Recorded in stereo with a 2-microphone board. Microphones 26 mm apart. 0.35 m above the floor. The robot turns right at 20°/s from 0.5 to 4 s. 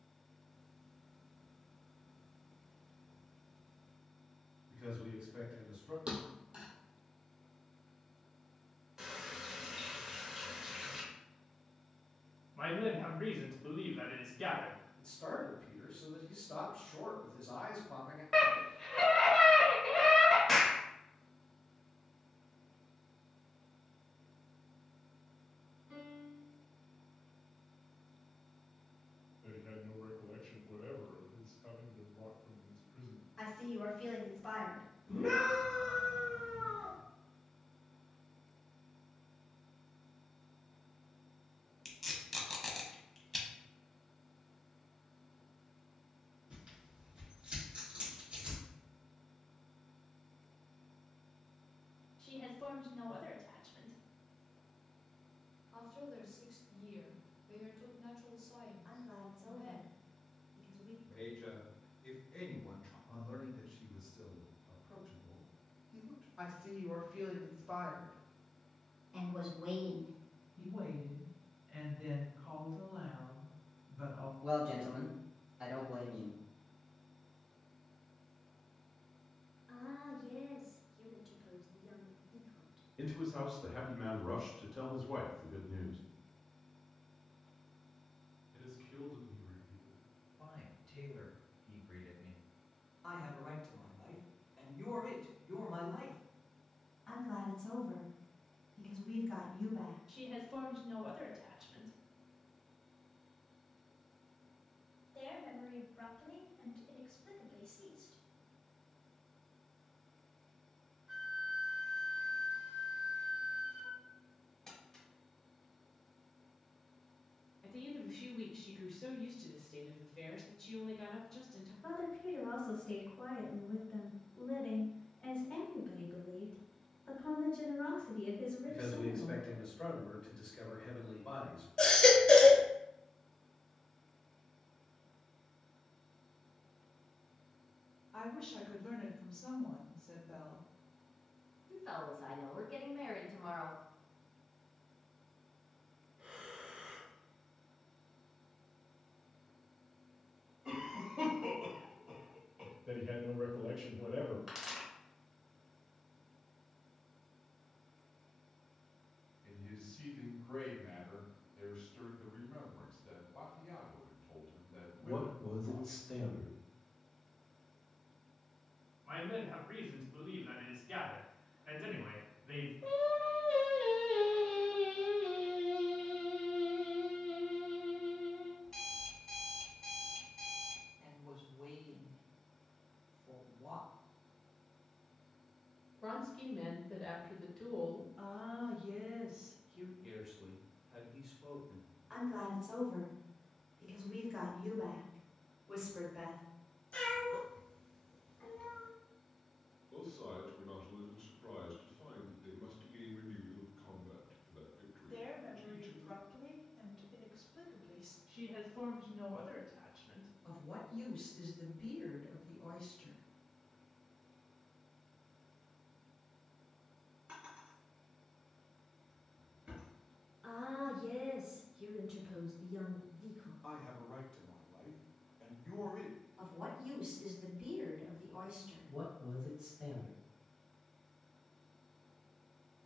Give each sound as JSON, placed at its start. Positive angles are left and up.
{"t": 4.7, "sound": "a man speaking", "side_deg": -55, "distance_m": 1.9}
{"t": 6.1, "sound": "a thud", "side_deg": -50, "distance_m": 1.1}
{"t": 9.0, "sound": "a running tap", "side_deg": -25, "distance_m": 0.8}
{"t": 12.6, "sound": "a man speaking", "side_deg": 10, "distance_m": 1.1}
{"t": 15.0, "sound": "a man speaking", "side_deg": 45, "distance_m": 1.5}
{"t": 18.3, "sound": "a scream", "side_deg": 20, "distance_m": 0.9}
{"t": 20.5, "sound": "a clap", "side_deg": 5, "distance_m": 0.8}
{"t": 25.9, "sound": "a piano", "side_deg": -40, "distance_m": 1.2}
{"t": 29.4, "sound": "a man speaking", "side_deg": 35, "distance_m": 1.6}
{"t": 33.4, "sound": "a woman speaking", "side_deg": 15, "distance_m": 1.7}
{"t": 35.1, "sound": "a scream", "side_deg": 5, "distance_m": 1.4}
{"t": 41.9, "sound": "tape being pulled", "side_deg": 5, "distance_m": 0.5}
{"t": 46.5, "sound": "tearing paper", "side_deg": -60, "distance_m": 1.7}
{"t": 52.2, "sound": "a woman speaking", "side_deg": 20, "distance_m": 1.3}
{"t": 55.7, "sound": "a woman speaking", "side_deg": -5, "distance_m": 1.2}
{"t": 58.9, "sound": "a woman speaking", "side_deg": -20, "distance_m": 0.9}
{"t": 61.0, "sound": "a man speaking", "side_deg": 30, "distance_m": 1.0}
{"t": 63.1, "sound": "a man speaking", "side_deg": -10, "distance_m": 1.5}
{"t": 66.4, "sound": "a woman speaking", "side_deg": -35, "distance_m": 1.4}
{"t": 69.1, "sound": "a woman speaking", "side_deg": -20, "distance_m": 0.8}
{"t": 70.6, "sound": "a woman speaking", "side_deg": -35, "distance_m": 1.9}
{"t": 74.4, "sound": "a man speaking", "side_deg": -50, "distance_m": 1.6}
{"t": 79.7, "sound": "a woman speaking", "side_deg": -10, "distance_m": 0.9}
{"t": 83.0, "sound": "a man speaking", "side_deg": 0, "distance_m": 0.9}
{"t": 88.5, "sound": "a man speaking", "side_deg": -15, "distance_m": 1.2}
{"t": 90.4, "sound": "a man speaking", "side_deg": 5, "distance_m": 1.5}
{"t": 93.0, "sound": "a man speaking", "side_deg": 20, "distance_m": 1.2}
{"t": 97.1, "sound": "a woman speaking", "side_deg": 25, "distance_m": 1.8}
{"t": 100.1, "sound": "a woman speaking", "side_deg": -20, "distance_m": 0.9}
{"t": 105.1, "sound": "a woman speaking", "side_deg": 25, "distance_m": 1.8}
{"t": 111.1, "sound": "a flute", "side_deg": -40, "distance_m": 0.8}
{"t": 114.7, "sound": "crumpling", "side_deg": 20, "distance_m": 1.0}
{"t": 117.6, "sound": "a woman speaking", "side_deg": 15, "distance_m": 0.9}
{"t": 121.8, "sound": "a woman speaking", "side_deg": 45, "distance_m": 1.3}
{"t": 128.7, "sound": "a man speaking", "side_deg": 35, "distance_m": 1.3}
{"t": 131.8, "sound": "a baby crying", "side_deg": 35, "distance_m": 0.5}
{"t": 138.1, "sound": "a woman speaking", "side_deg": 20, "distance_m": 1.2}
{"t": 141.7, "sound": "a woman speaking", "side_deg": 10, "distance_m": 1.1}
{"t": 146.2, "sound": "breathing", "side_deg": -55, "distance_m": 1.4}
{"t": 150.7, "sound": "a cough", "side_deg": -45, "distance_m": 1.9}
{"t": 152.9, "sound": "a man speaking", "side_deg": -15, "distance_m": 1.1}
{"t": 154.5, "sound": "a pop", "side_deg": -15, "distance_m": 1.2}
{"t": 159.4, "sound": "a man speaking", "side_deg": 40, "distance_m": 1.4}
{"t": 165.0, "sound": "a man speaking", "side_deg": 15, "distance_m": 1.0}
{"t": 169.1, "sound": "a man speaking", "side_deg": -40, "distance_m": 2.0}
{"t": 172.8, "sound": "singing", "side_deg": 50, "distance_m": 0.8}
{"t": 178.6, "sound": "an alarm clock", "side_deg": 25, "distance_m": 1.2}
{"t": 181.0, "sound": "a woman speaking", "side_deg": -15, "distance_m": 0.9}
{"t": 186.0, "sound": "a woman speaking", "side_deg": 25, "distance_m": 1.0}
{"t": 188.2, "sound": "a woman speaking", "side_deg": -40, "distance_m": 1.7}
{"t": 190.0, "sound": "a man speaking", "side_deg": -10, "distance_m": 0.9}
{"t": 192.1, "sound": "a woman speaking", "side_deg": -25, "distance_m": 1.2}
{"t": 196.9, "sound": "a cat meowing", "side_deg": 65, "distance_m": 1.2}
{"t": 199.9, "sound": "a man speaking", "side_deg": 15, "distance_m": 1.0}
{"t": 205.1, "sound": "a woman speaking", "side_deg": -5, "distance_m": 1.2}
{"t": 208.3, "sound": "a woman speaking", "side_deg": -30, "distance_m": 1.1}
{"t": 210.4, "sound": "a woman speaking", "side_deg": 40, "distance_m": 1.6}
{"t": 217.3, "sound": "a drawer", "side_deg": -75, "distance_m": 1.6}
{"t": 220.4, "sound": "a woman speaking", "side_deg": -15, "distance_m": 1.1}
{"t": 223.6, "sound": "a man speaking", "side_deg": 25, "distance_m": 1.1}
{"t": 226.4, "sound": "a woman speaking", "side_deg": -60, "distance_m": 1.8}
{"t": 228.9, "sound": "a man speaking", "side_deg": -40, "distance_m": 1.9}